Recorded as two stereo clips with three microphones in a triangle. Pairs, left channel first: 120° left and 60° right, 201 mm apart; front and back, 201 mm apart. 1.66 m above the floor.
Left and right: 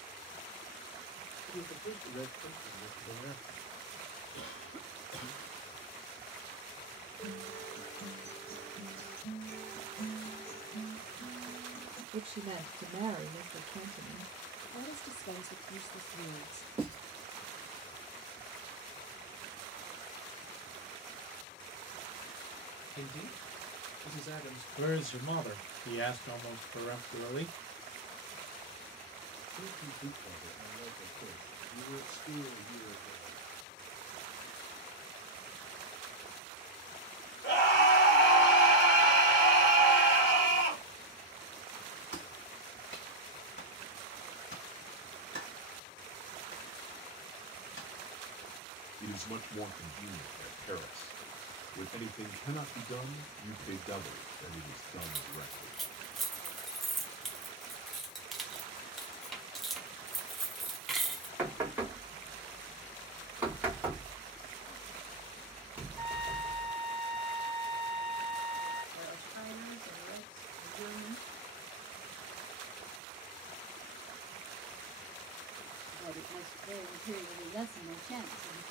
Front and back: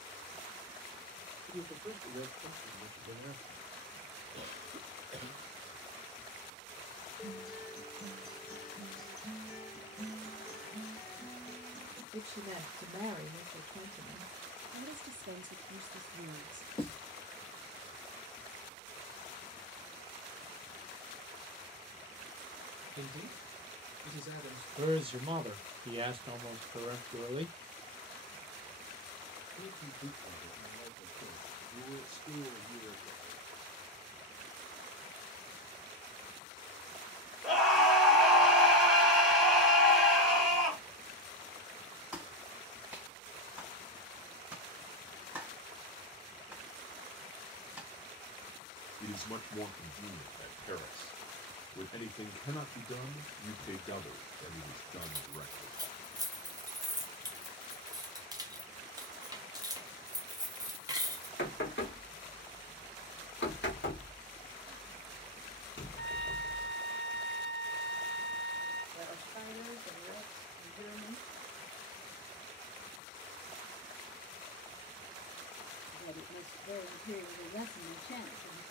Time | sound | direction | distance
1.5 | a man speaking | 90° left | 1.4 m
4.3 | a cough | 120° left | 1.2 m
7.2 | a guitar | 50° left | 1.6 m
12.1 | a woman speaking | 115° right | 0.5 m
14.7 | a woman speaking | 155° left | 0.6 m
16.8 | writing | 40° right | 1.3 m
22.9 | a woman speaking | 160° left | 1.1 m
24.8 | a man speaking | 115° left | 0.7 m
29.6 | a man speaking | 40° left | 1.0 m
31.7 | a man speaking | 90° left | 1.1 m
37.4 | a scream | 90° left | 1.4 m
42.1 | a clap | 100° left | 1.6 m
49.0 | a man speaking | 65° left | 0.9 m
55.0 | keys jangling | 150° right | 0.6 m
61.4 | knocking | 20° left | 0.9 m
66.0 | a trumpet | 20° left | 1.3 m
68.9 | a woman speaking | 110° left | 1.4 m
75.9 | a woman speaking | 30° left | 0.8 m